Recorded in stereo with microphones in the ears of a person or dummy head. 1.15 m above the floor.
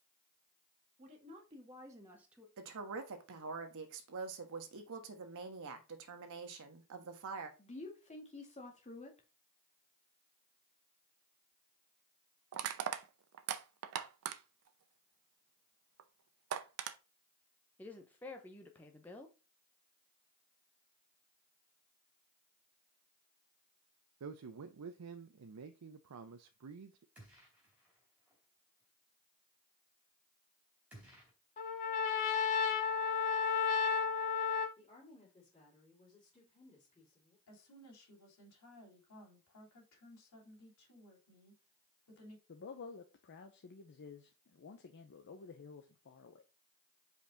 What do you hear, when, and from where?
1.0 s a woman speaking: 30° right (ahead or behind), 1.9 m; by 2.5 s centre (ahead or behind), 1.3 m
2.6 s a woman speaking: 70° right (ahead or behind), 1.4 m
7.6 s a woman speaking: 30° left (ahead or behind), 1.8 m
12.5 s crushing: 80° right, 0.6 m
17.8 s a woman speaking: 5° left (ahead or behind), 1.1 m
24.2 s a man speaking: 80° right, 0.6 m
27.1 s a gunshot: 5° right (ahead or behind), 2.5 m
31.6 s a trumpet: 40° left (ahead or behind), 1.2 m
34.8 s a woman speaking: 20° left (ahead or behind), 3 m
37.5 s a woman speaking: 80° left, 3.5 m
42.5 s a man speaking: 55° left (ahead or behind), 0.8 m